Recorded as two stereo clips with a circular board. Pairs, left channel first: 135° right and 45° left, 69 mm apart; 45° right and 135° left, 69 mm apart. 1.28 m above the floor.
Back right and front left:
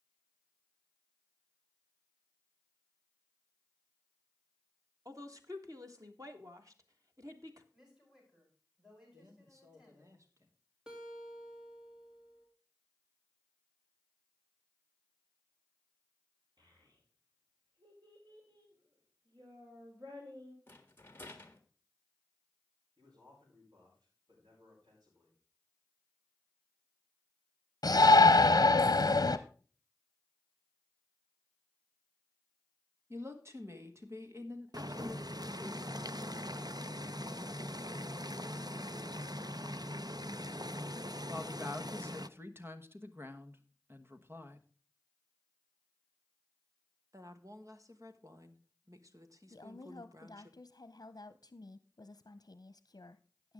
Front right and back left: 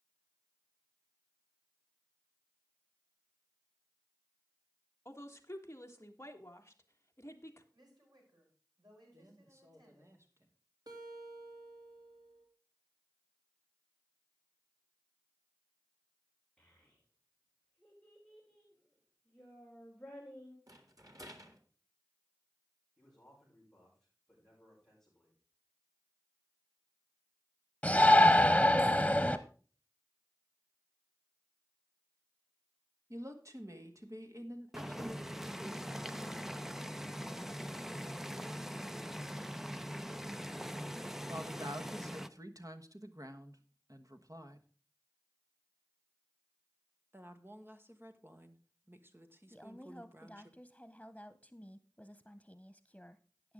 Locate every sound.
5.0 s a woman speaking: 10° left, 1.6 m
7.7 s a woman speaking: 125° left, 9.5 m
9.1 s a man speaking: 90° left, 2.5 m
10.9 s a guitar: 125° left, 3 m
16.6 s a child speaking: 40° left, 3 m
20.7 s a rattle: 165° left, 1.7 m
23.0 s a man speaking: 45° left, 8.5 m
27.8 s a shout: 120° right, 0.6 m
33.1 s a woman speaking: 95° left, 1.9 m
34.7 s boiling: 50° left, 0.6 m
41.3 s a woman speaking: 100° left, 1.2 m
47.1 s a woman speaking: 80° left, 1.4 m
49.5 s a woman speaking: 120° right, 0.6 m